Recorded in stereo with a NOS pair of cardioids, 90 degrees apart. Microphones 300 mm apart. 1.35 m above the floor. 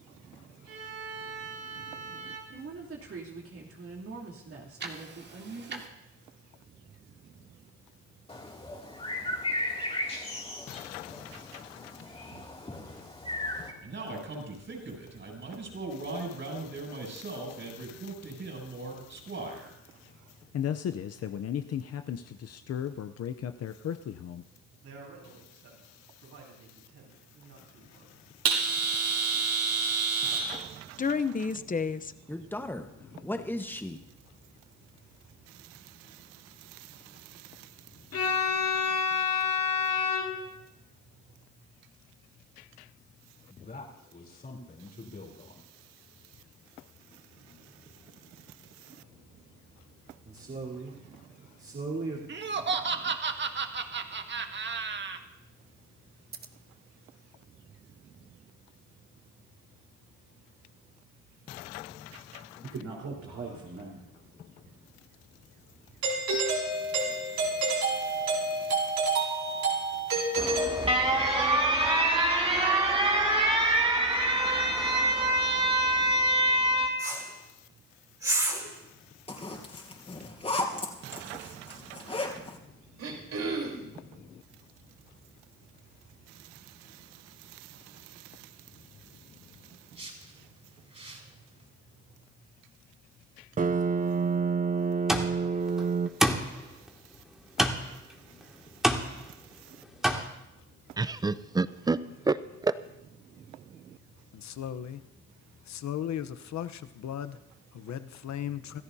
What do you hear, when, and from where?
0.6 s a violin: 65° right, 8.5 m
2.5 s a woman speaking: 50° right, 3 m
4.8 s ticking: 35° right, 2 m
8.3 s a bird: 20° left, 2.5 m
13.8 s a man speaking: 40° right, 7.5 m
20.5 s a man speaking: 55° left, 0.7 m
24.8 s a man speaking: 65° right, 9 m
28.4 s a bell: 65° right, 7 m
31.0 s a woman speaking: 25° left, 0.8 m
32.3 s a man speaking: 5° left, 1.3 m
38.1 s a violin: 50° left, 2.5 m
43.5 s a man speaking: 30° left, 3.5 m
50.2 s a man speaking: 35° right, 4 m
52.3 s laughter: 40° right, 1.7 m
56.3 s scissors: 35° right, 1.0 m
62.6 s a man speaking: 60° right, 4 m
66.0 s a doorbell: 65° right, 5.5 m
70.4 s an alarm: 20° right, 3 m
77.0 s a whoosh: 10° right, 4.5 m
79.3 s a zipper: 20° left, 4 m
83.0 s throat clearing: 65° right, 4 m
89.9 s a whoosh: 20° right, 5.5 m
93.6 s a piano: 25° right, 0.6 m
95.1 s an alarm clock: straight ahead, 2 m
101.0 s laughter: 15° right, 0.6 m
104.3 s a man speaking: 65° left, 1.0 m